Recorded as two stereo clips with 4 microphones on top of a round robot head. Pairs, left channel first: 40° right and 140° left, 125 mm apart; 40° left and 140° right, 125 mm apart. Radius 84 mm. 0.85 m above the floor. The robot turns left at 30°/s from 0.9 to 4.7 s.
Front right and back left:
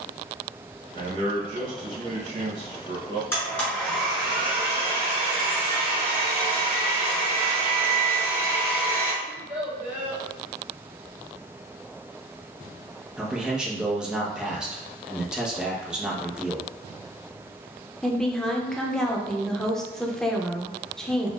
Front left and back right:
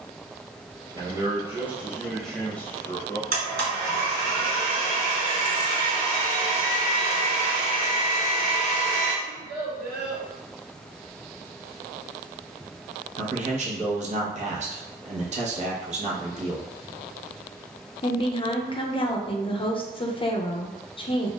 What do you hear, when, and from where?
0.9 s a man speaking: 170° left, 0.8 m; by 3.2 s 100° left, 0.8 m
3.3 s a blender: 115° right, 1.5 m; by 9.1 s 155° right, 1.5 m
9.2 s a child speaking: 140° right, 1.2 m
13.2 s a man speaking: 140° right, 0.9 m
18.0 s a woman speaking: 40° left, 0.6 m